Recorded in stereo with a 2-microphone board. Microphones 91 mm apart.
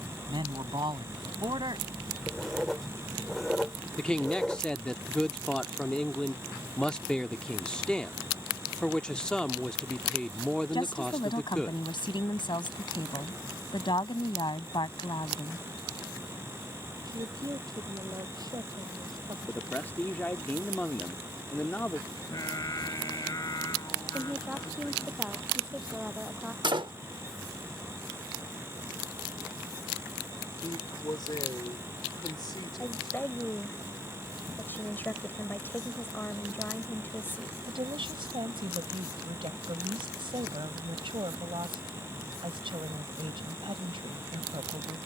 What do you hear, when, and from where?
0.3 s a man speaking: 50° right (ahead or behind)
2.3 s writing: centre (ahead or behind)
4.0 s a man speaking: 10° left (ahead or behind)
10.7 s a woman speaking: 55° left (ahead or behind)
17.0 s a woman speaking: 40° right (ahead or behind)
19.5 s a man speaking: 20° left (ahead or behind)
22.2 s singing: 45° left (ahead or behind)
24.1 s a woman speaking: 5° right (ahead or behind)
26.6 s a door slam: 55° right (ahead or behind)
30.6 s a man speaking: 45° left (ahead or behind)
32.8 s a woman speaking: 20° left (ahead or behind)
37.7 s a woman speaking: 65° right (ahead or behind)